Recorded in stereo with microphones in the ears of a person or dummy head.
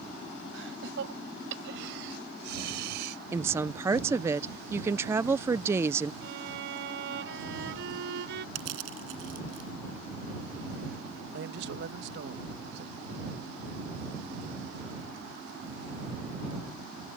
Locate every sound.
0.5 s laughter: 75° right (ahead or behind); by 3.2 s 55° right (ahead or behind)
3.3 s a woman speaking: 15° right (ahead or behind)
6.2 s a violin: 70° right (ahead or behind)
8.6 s crushing: 80° right
11.3 s a man speaking: 60° right (ahead or behind)